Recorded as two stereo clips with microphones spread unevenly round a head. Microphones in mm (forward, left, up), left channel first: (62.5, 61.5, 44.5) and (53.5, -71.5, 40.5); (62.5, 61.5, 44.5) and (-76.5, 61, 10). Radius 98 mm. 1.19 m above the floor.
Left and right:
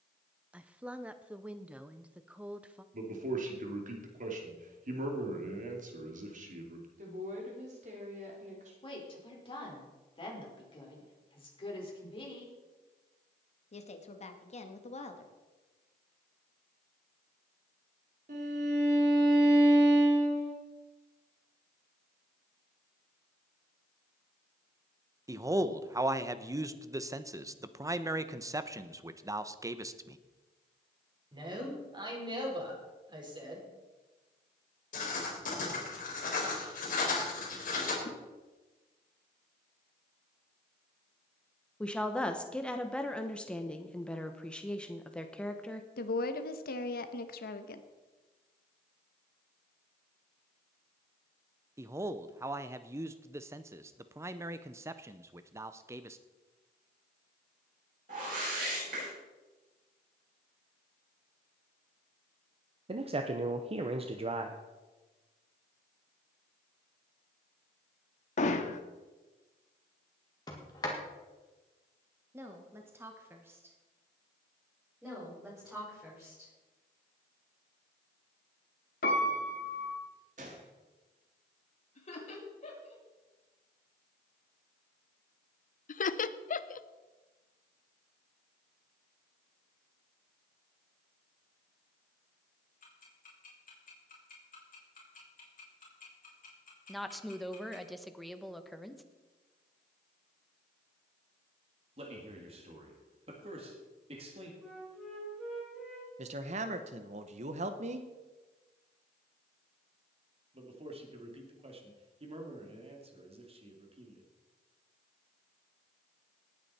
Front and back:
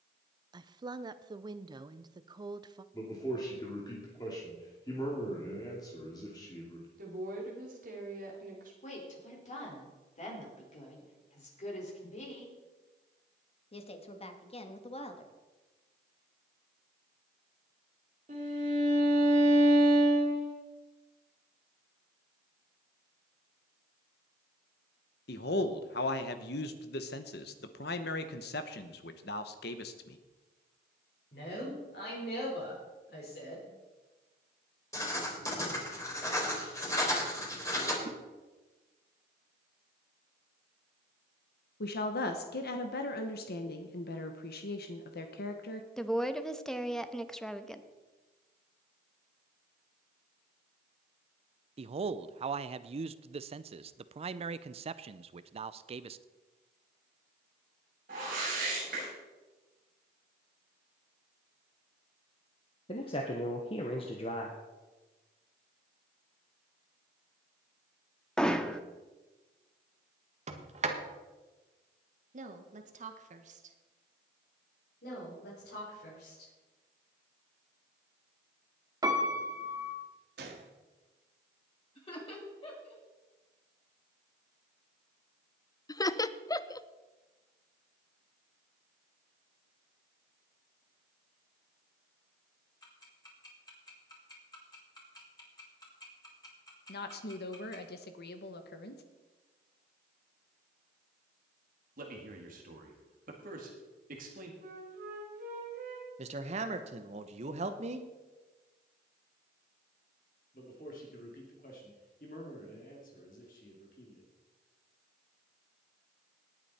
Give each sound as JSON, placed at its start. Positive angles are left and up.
{"t": 0.5, "sound": "a woman speaking", "azimuth_deg": -170, "distance_m": 0.6}
{"t": 2.9, "sound": "a man speaking", "azimuth_deg": -70, "distance_m": 2.5}
{"t": 7.0, "sound": "a woman speaking", "azimuth_deg": -140, "distance_m": 3.0}
{"t": 8.8, "sound": "a woman speaking", "azimuth_deg": 35, "distance_m": 5.0}
{"t": 13.7, "sound": "a woman speaking", "azimuth_deg": 50, "distance_m": 1.6}
{"t": 18.3, "sound": "a violin", "azimuth_deg": -130, "distance_m": 3.5}
{"t": 25.3, "sound": "a man speaking", "azimuth_deg": -25, "distance_m": 1.0}
{"t": 31.3, "sound": "a man speaking", "azimuth_deg": -40, "distance_m": 4.5}
{"t": 34.9, "sound": "writing", "azimuth_deg": 65, "distance_m": 3.5}
{"t": 38.0, "sound": "a whoosh", "azimuth_deg": 140, "distance_m": 1.2}
{"t": 41.8, "sound": "a woman speaking", "azimuth_deg": 5, "distance_m": 1.0}
{"t": 46.0, "sound": "a woman speaking", "azimuth_deg": 85, "distance_m": 1.1}
{"t": 51.8, "sound": "a man speaking", "azimuth_deg": -160, "distance_m": 0.5}
{"t": 58.1, "sound": "a whoosh", "azimuth_deg": -140, "distance_m": 7.5}
{"t": 62.9, "sound": "a man speaking", "azimuth_deg": -60, "distance_m": 0.9}
{"t": 68.4, "sound": "hammering", "azimuth_deg": 75, "distance_m": 0.9}
{"t": 70.5, "sound": "a sliding door", "azimuth_deg": 155, "distance_m": 1.7}
{"t": 72.3, "sound": "a woman speaking", "azimuth_deg": -170, "distance_m": 1.5}
{"t": 75.0, "sound": "a woman speaking", "azimuth_deg": -10, "distance_m": 5.5}
{"t": 79.0, "sound": "a piano", "azimuth_deg": 115, "distance_m": 2.0}
{"t": 80.4, "sound": "a gunshot", "azimuth_deg": -145, "distance_m": 1.3}
{"t": 82.0, "sound": "laughter", "azimuth_deg": 50, "distance_m": 7.0}
{"t": 85.9, "sound": "laughter", "azimuth_deg": 70, "distance_m": 0.8}
{"t": 92.8, "sound": "ticking", "azimuth_deg": 65, "distance_m": 4.5}
{"t": 96.9, "sound": "a woman speaking", "azimuth_deg": -5, "distance_m": 1.3}
{"t": 102.0, "sound": "a man speaking", "azimuth_deg": -150, "distance_m": 2.0}
{"t": 104.6, "sound": "a flute", "azimuth_deg": 180, "distance_m": 3.5}
{"t": 106.2, "sound": "a man speaking", "azimuth_deg": -135, "distance_m": 0.9}
{"t": 110.5, "sound": "a man speaking", "azimuth_deg": -50, "distance_m": 2.5}